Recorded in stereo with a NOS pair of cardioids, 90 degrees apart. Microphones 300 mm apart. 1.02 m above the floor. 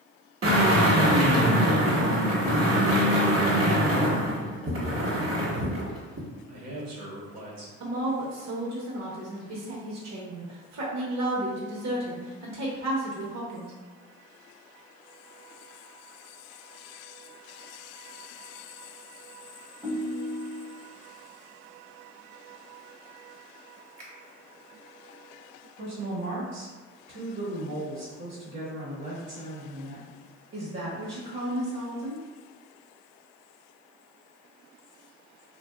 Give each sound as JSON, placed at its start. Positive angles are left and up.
{"t": 0.4, "sound": "a drill", "azimuth_deg": -45, "distance_m": 1.2}
{"t": 6.5, "sound": "a man speaking", "azimuth_deg": -60, "distance_m": 1.3}
{"t": 7.8, "sound": "a woman speaking", "azimuth_deg": -65, "distance_m": 1.1}
{"t": 19.8, "sound": "a ringtone", "azimuth_deg": -5, "distance_m": 0.6}
{"t": 24.0, "sound": "a finger snap", "azimuth_deg": -55, "distance_m": 1.5}
{"t": 25.8, "sound": "a woman speaking", "azimuth_deg": -60, "distance_m": 1.2}
{"t": 30.5, "sound": "a woman speaking", "azimuth_deg": -50, "distance_m": 1.0}